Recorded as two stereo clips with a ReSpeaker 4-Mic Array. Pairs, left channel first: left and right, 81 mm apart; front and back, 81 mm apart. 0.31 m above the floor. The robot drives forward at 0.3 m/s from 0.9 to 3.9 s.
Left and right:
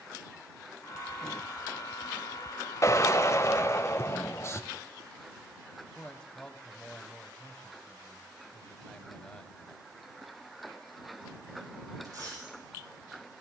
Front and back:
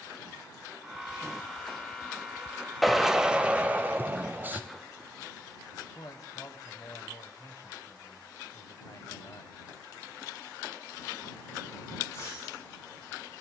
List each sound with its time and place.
2.8 s a drill: 90° left, 0.7 m; by 4.6 s 125° left, 0.8 m
6.0 s a man speaking: 15° left, 1.4 m
12.0 s a dropped coin: 55° right, 6 m